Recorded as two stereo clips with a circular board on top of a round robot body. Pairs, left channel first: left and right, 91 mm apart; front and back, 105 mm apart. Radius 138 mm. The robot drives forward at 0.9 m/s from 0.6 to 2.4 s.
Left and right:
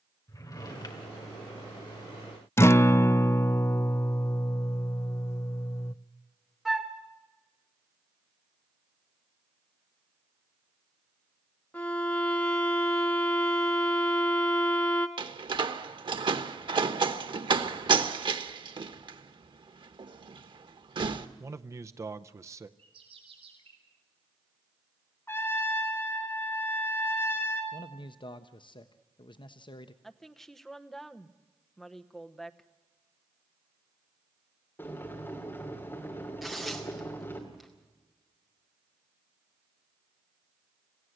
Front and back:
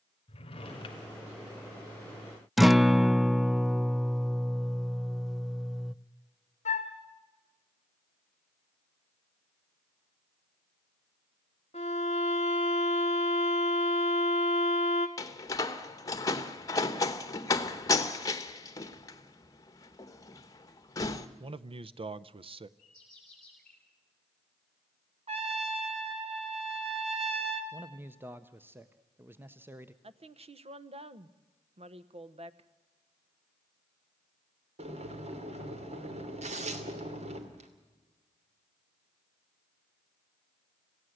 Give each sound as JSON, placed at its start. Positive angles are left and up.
{"t": 0.3, "sound": "a drawer", "azimuth_deg": 40, "distance_m": 1.7}
{"t": 2.6, "sound": "a guitar", "azimuth_deg": 90, "distance_m": 0.6}
{"t": 6.7, "sound": "a flute", "azimuth_deg": -5, "distance_m": 0.8}
{"t": 11.7, "sound": "a violin", "azimuth_deg": 25, "distance_m": 0.5}
{"t": 15.2, "sound": "a door slam", "azimuth_deg": -60, "distance_m": 1.1}
{"t": 21.4, "sound": "a man speaking", "azimuth_deg": -150, "distance_m": 0.6}
{"t": 22.8, "sound": "a bird", "azimuth_deg": -85, "distance_m": 9.0}
{"t": 25.3, "sound": "a trumpet", "azimuth_deg": 155, "distance_m": 2.5}
{"t": 27.7, "sound": "a man speaking", "azimuth_deg": 110, "distance_m": 0.8}
{"t": 30.0, "sound": "a woman speaking", "azimuth_deg": 175, "distance_m": 1.1}
{"t": 34.8, "sound": "boiling", "azimuth_deg": 160, "distance_m": 2.5}
{"t": 36.4, "sound": "tearing paper", "azimuth_deg": 180, "distance_m": 2.0}